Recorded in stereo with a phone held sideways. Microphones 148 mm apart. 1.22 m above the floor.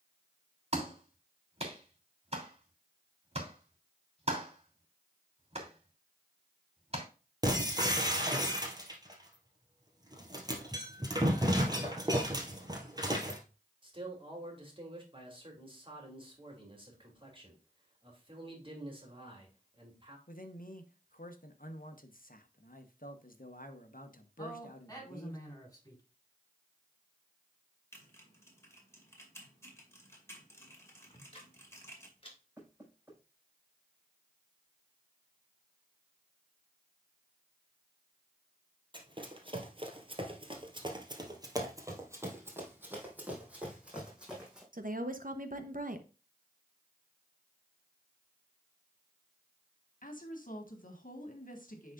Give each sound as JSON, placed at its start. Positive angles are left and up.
{"t": 0.7, "sound": "a clap", "side_deg": -45, "distance_m": 3.0}
{"t": 7.4, "sound": "breaking glass", "side_deg": -25, "distance_m": 1.8}
{"t": 13.8, "sound": "a man speaking", "side_deg": -35, "distance_m": 2.5}
{"t": 20.3, "sound": "a man speaking", "side_deg": 70, "distance_m": 1.1}
{"t": 24.4, "sound": "a man speaking", "side_deg": 20, "distance_m": 4.5}
{"t": 27.9, "sound": "typing on a keyboard", "side_deg": 20, "distance_m": 2.5}
{"t": 31.1, "sound": "ticking", "side_deg": 40, "distance_m": 2.0}
{"t": 32.6, "sound": "knocking", "side_deg": -15, "distance_m": 5.5}
{"t": 38.9, "sound": "running footsteps", "side_deg": -35, "distance_m": 1.9}
{"t": 44.7, "sound": "a woman speaking", "side_deg": -70, "distance_m": 0.9}
{"t": 50.0, "sound": "a woman speaking", "side_deg": 65, "distance_m": 1.8}